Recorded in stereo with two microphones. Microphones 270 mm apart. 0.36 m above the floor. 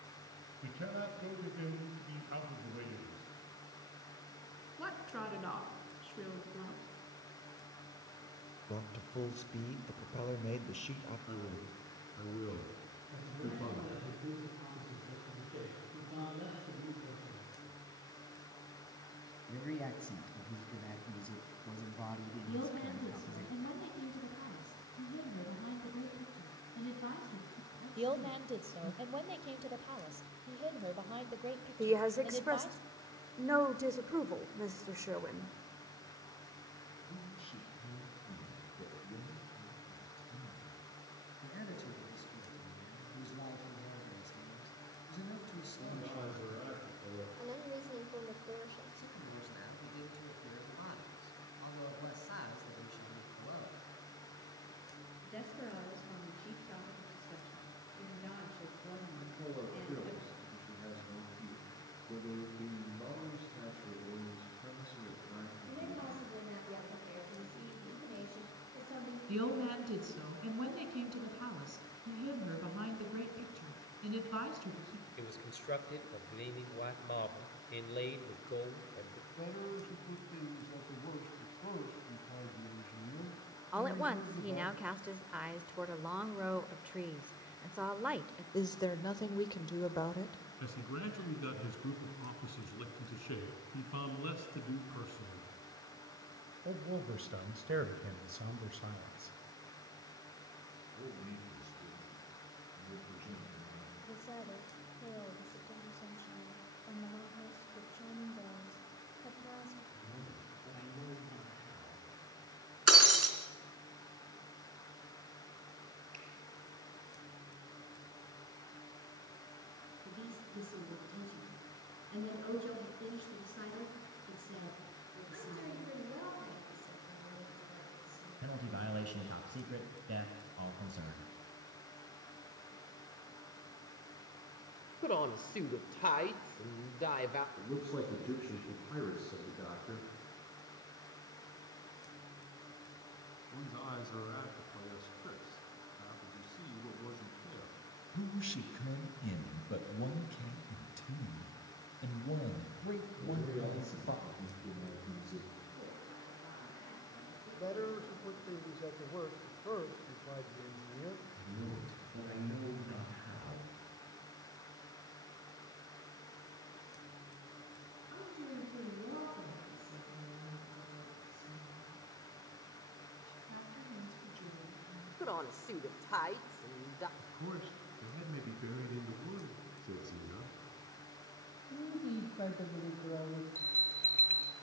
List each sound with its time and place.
0.6 s a man speaking: 55° right (ahead or behind), 2.0 m
4.8 s a woman speaking: centre (ahead or behind), 4 m
8.7 s a man speaking: 25° left (ahead or behind), 1.0 m
11.3 s a man speaking: 20° left (ahead or behind), 3.5 m
13.1 s a man speaking: 55° right (ahead or behind), 9 m
19.5 s a man speaking: 5° left (ahead or behind), 2.5 m
22.5 s a woman speaking: 50° left (ahead or behind), 2.5 m
28.0 s a woman speaking: 20° right (ahead or behind), 1.2 m
31.8 s a woman speaking: 10° right (ahead or behind), 1.0 m
37.1 s a man speaking: 20° left (ahead or behind), 4.5 m
41.4 s a man speaking: 40° left (ahead or behind), 3 m
45.8 s a man speaking: 20° right (ahead or behind), 8.5 m
47.4 s a woman speaking: 15° right (ahead or behind), 1.6 m
49.0 s a man speaking: 60° left (ahead or behind), 3 m
55.2 s a woman speaking: 5° left (ahead or behind), 6.5 m
59.2 s a man speaking: 5° right (ahead or behind), 7 m
65.7 s a woman speaking: 35° right (ahead or behind), 8 m
69.3 s a woman speaking: 70° right (ahead or behind), 3.5 m
75.2 s a man speaking: 40° left (ahead or behind), 1.6 m
79.3 s a man speaking: 30° left (ahead or behind), 2.5 m
83.7 s a woman speaking: 5° right (ahead or behind), 0.9 m
88.5 s a woman speaking: 15° left (ahead or behind), 0.9 m
90.6 s a man speaking: 70° left (ahead or behind), 3 m
96.7 s a man speaking: 50° right (ahead or behind), 1.5 m
100.9 s a man speaking: 40° right (ahead or behind), 6.5 m
104.0 s a woman speaking: 10° left (ahead or behind), 2 m
109.9 s a man speaking: 5° left (ahead or behind), 9 m
112.9 s breaking glass: 65° right (ahead or behind), 3 m
116.1 s a finger snap: 70° right (ahead or behind), 5.5 m
120.0 s a woman speaking: 45° right (ahead or behind), 5.5 m
125.3 s a woman speaking: 45° right (ahead or behind), 7.5 m
128.4 s a man speaking: 60° right (ahead or behind), 1.7 m
135.0 s a woman speaking: 30° left (ahead or behind), 1.0 m
137.6 s a man speaking: 5° left (ahead or behind), 4.5 m
143.5 s a man speaking: 15° left (ahead or behind), 3 m
148.1 s a man speaking: 45° left (ahead or behind), 2.5 m
153.2 s a man speaking: centre (ahead or behind), 9 m
155.8 s a woman speaking: 60° right (ahead or behind), 7 m
157.5 s a man speaking: 15° left (ahead or behind), 1.7 m
161.4 s a man speaking: 55° right (ahead or behind), 7 m
168.1 s a woman speaking: 45° right (ahead or behind), 4 m
173.2 s a woman speaking: 55° right (ahead or behind), 3 m
175.2 s a woman speaking: 10° left (ahead or behind), 0.9 m
177.2 s a man speaking: 60° right (ahead or behind), 2.5 m
181.7 s a woman speaking: 20° left (ahead or behind), 1.8 m
183.6 s a bell: 10° left (ahead or behind), 1.2 m